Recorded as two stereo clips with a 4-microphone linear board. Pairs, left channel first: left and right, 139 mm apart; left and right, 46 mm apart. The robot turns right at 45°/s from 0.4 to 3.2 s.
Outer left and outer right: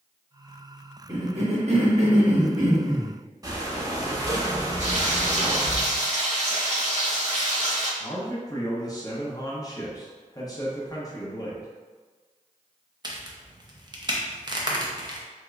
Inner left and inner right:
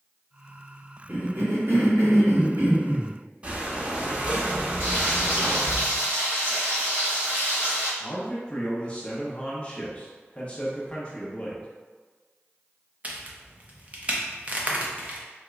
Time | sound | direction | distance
1.1 | a cough | 145° right | 1.7 m
3.4 | breathing | 25° right (ahead or behind) | 0.6 m
4.8 | frying | 60° right (ahead or behind) | 1.4 m
8.0 | a man speaking | 25° left (ahead or behind) | 0.9 m
13.0 | a crack | 35° right (ahead or behind) | 0.6 m